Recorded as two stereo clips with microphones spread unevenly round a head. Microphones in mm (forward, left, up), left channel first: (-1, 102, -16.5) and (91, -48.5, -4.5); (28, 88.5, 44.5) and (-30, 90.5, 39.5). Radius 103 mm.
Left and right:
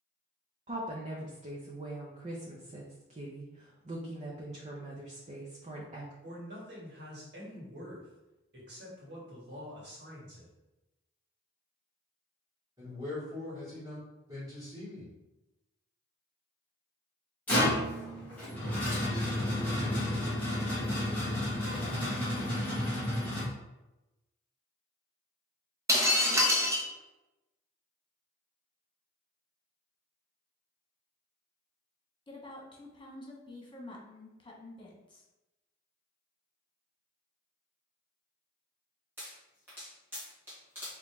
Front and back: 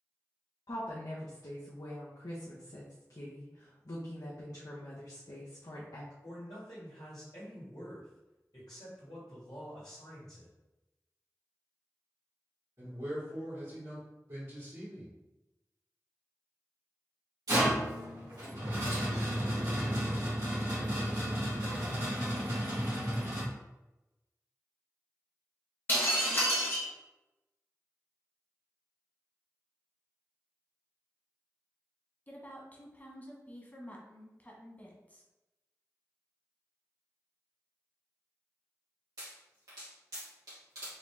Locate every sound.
0.7 s a woman speaking: 5° right, 0.8 m
6.2 s a man speaking: 45° right, 1.9 m
12.8 s a man speaking: 135° right, 2 m
17.5 s a rattle: 155° right, 1.4 m
25.9 s breaking glass: straight ahead, 1.0 m
32.3 s a woman speaking: 55° left, 1.3 m
39.2 s a pop: 140° right, 1.4 m